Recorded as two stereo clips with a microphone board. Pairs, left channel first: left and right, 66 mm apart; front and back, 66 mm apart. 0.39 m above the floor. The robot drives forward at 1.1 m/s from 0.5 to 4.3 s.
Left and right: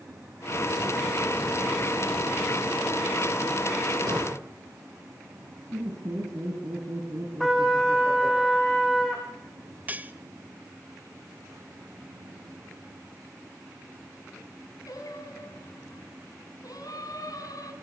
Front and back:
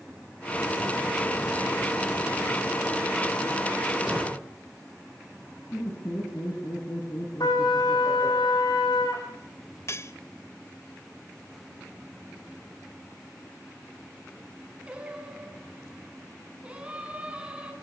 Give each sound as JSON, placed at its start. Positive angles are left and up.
{"t": 4.0, "sound": "a door slam", "azimuth_deg": -95, "distance_m": 9.5}
{"t": 5.7, "sound": "laughter", "azimuth_deg": -50, "distance_m": 6.0}
{"t": 7.4, "sound": "a trumpet", "azimuth_deg": 5, "distance_m": 5.0}
{"t": 9.9, "sound": "cutlery clinking", "azimuth_deg": -30, "distance_m": 0.9}
{"t": 14.9, "sound": "singing", "azimuth_deg": 110, "distance_m": 3.5}